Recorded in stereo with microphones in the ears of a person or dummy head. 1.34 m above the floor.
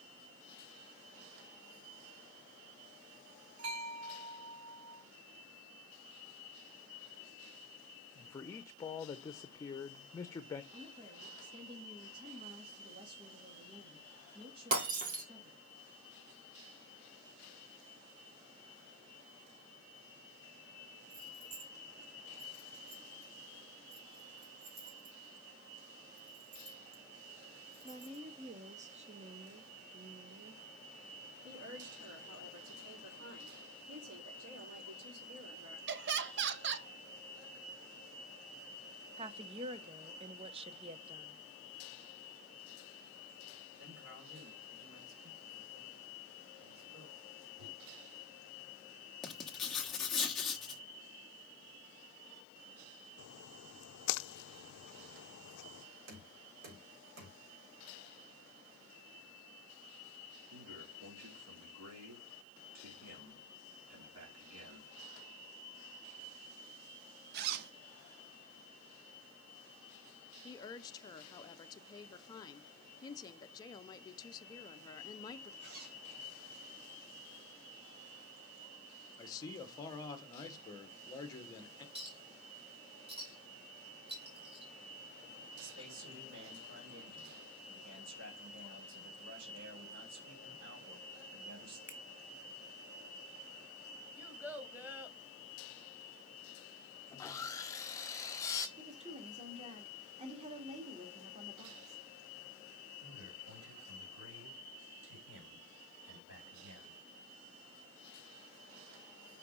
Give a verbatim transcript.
And for each ball that disappeared, Mister Ben... Standing nearly ten miles to the westward of eleven. Make sure it's discovered. My name appeals, she murmured, dreamily. He urged her, however, to pay her fine, hinting that jail might be too severe on her. Half a year ago, and what should he have done? Then Carl knew that he might speak Unger pointed from the grave to him and back again. He urged her, however, to pay her fine, hinting that jail might be too severe on her and might... I see afar off an iceberg larger than... The space-suited man climbed into it and began strapping down so that the rush of air would not sweep him outward and the other... You go, girl! He was killing his own jag. And he had a lady with him up on the box. Unger pointed from the grave to him and back again.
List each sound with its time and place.
3.6 s a bell: 80° right, 4.5 m
8.2 s a man speaking: 10° left (ahead or behind), 0.6 m
10.7 s a woman speaking: 25° right (ahead or behind), 2 m
14.7 s breaking glass: 50° right (ahead or behind), 3 m
21.1 s keys jangling: 80° right, 4 m
27.8 s a woman speaking: 40° right (ahead or behind), 0.7 m
31.4 s a woman speaking: 85° right, 4 m
35.9 s laughter: 65° right (ahead or behind), 1.0 m
39.2 s a woman speaking: 30° right (ahead or behind), 0.7 m
43.8 s a man speaking: 85° right, 4.5 m
47.6 s a microwave: 80° right, 4.5 m
49.2 s writing: 5° left (ahead or behind), 1.2 m
53.2 s a splash: 70° left (ahead or behind), 0.5 m
56.1 s knocking: 70° right (ahead or behind), 4 m
60.5 s a man speaking: 85° right, 3 m
67.3 s a zipper: 55° right (ahead or behind), 0.6 m
70.4 s a woman speaking: 25° left (ahead or behind), 0.7 m
75.6 s a zipper: 90° right, 3.5 m
79.2 s a man speaking: 25° left (ahead or behind), 1.4 m
82.0 s a clink: 30° right (ahead or behind), 2.0 m
85.6 s a man speaking: 85° right, 4.5 m
91.9 s a finger snap: 20° right (ahead or behind), 0.8 m
94.2 s a child speaking: 15° right (ahead or behind), 1.5 m
97.1 s sawing: 10° left (ahead or behind), 0.7 m
98.8 s a woman speaking: 40° right (ahead or behind), 2.0 m
103.0 s a man speaking: 80° right, 5 m